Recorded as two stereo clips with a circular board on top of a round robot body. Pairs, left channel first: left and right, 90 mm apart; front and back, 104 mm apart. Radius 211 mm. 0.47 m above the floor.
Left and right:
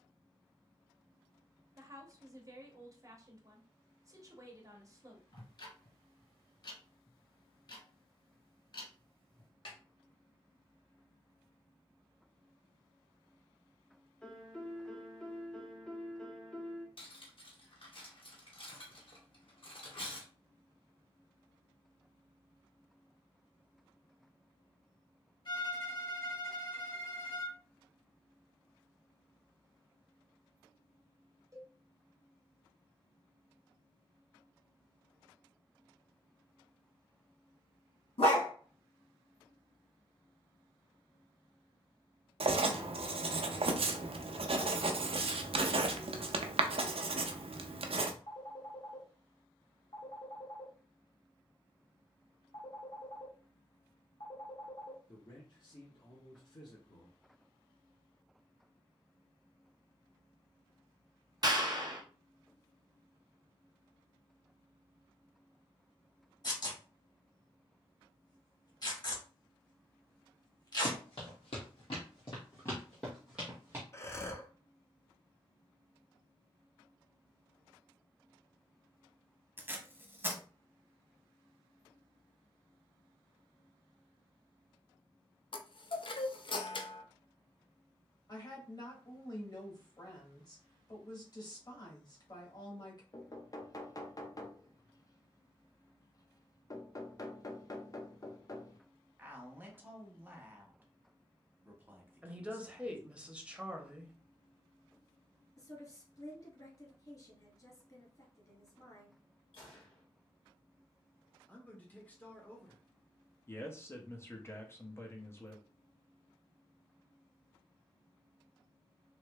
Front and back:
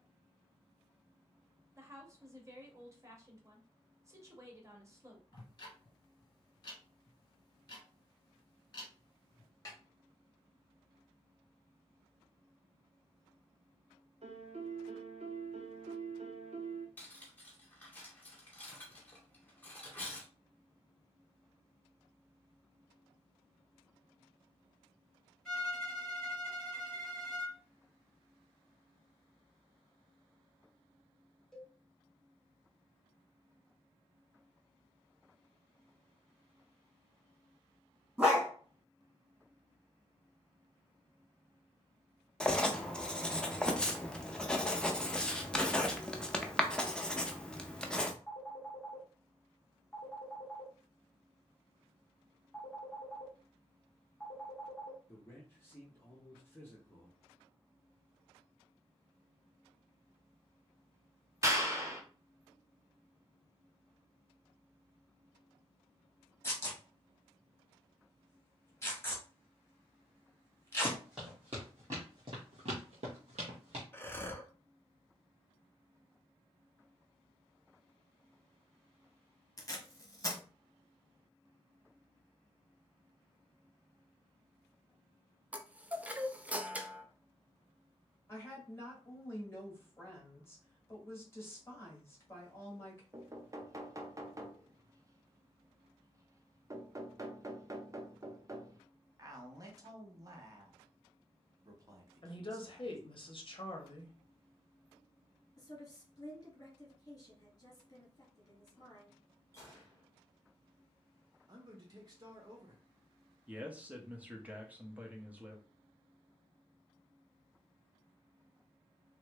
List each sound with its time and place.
1.8 s a woman speaking: 130° right, 1.4 m
5.3 s ticking: 50° left, 1.8 m
9.7 s a snare drum: 55° left, 0.6 m
14.2 s a piano: 170° left, 0.6 m
17.0 s cutlery clinking: 75° left, 1.5 m
25.4 s a violin: 85° left, 2 m
31.5 s a cowbell: 85° right, 1.2 m
38.2 s a dog barking: 100° left, 1.9 m
42.4 s writing: 85° right, 0.5 m
48.3 s a phone ringing: 70° left, 1.5 m
55.1 s a man speaking: 65° left, 1.1 m
61.4 s a clap: 125° right, 1.1 m
66.4 s tearing paper: 60° left, 2 m
70.8 s running footsteps: 90° left, 1.2 m; by 73.8 s 160° right, 0.9 m
73.9 s breathing: 55° left, 0.9 m
79.6 s tape being pulled: 35° right, 1.2 m
85.5 s a chime: 105° left, 0.6 m
88.3 s a woman speaking: 60° left, 1.9 m
93.1 s knocking: 130° left, 0.7 m
99.2 s a man speaking: 150° right, 1.2 m
102.2 s a woman speaking: 15° right, 0.9 m
105.6 s a woman speaking: 50° left, 2 m
109.5 s a gunshot: 65° left, 1.1 m
111.5 s a man speaking: 150° left, 1.1 m
113.5 s a man speaking: 115° left, 0.9 m